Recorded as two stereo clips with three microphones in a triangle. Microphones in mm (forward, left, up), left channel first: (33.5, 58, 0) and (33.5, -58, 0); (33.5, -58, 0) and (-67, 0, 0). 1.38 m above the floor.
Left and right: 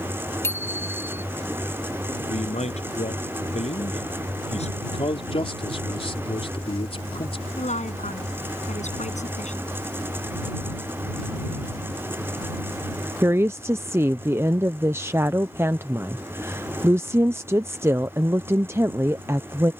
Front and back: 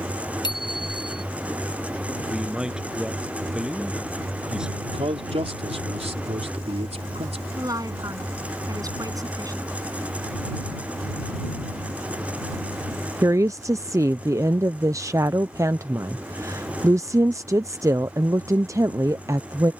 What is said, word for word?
We might drop Balloon. Because justice was supposed to be its principle. Rely upon it. That is quite sufficient. Curious to see the end of this shadow pantomime, Lucien stood still and looked intently at the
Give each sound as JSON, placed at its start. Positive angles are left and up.
{"t": 0.4, "sound": "a bicycle bell", "azimuth_deg": 20}
{"t": 2.3, "sound": "a man speaking", "azimuth_deg": 70}
{"t": 4.8, "sound": "a man speaking", "azimuth_deg": 125}
{"t": 7.6, "sound": "a woman speaking", "azimuth_deg": 90}
{"t": 13.2, "sound": "a woman speaking", "azimuth_deg": -150}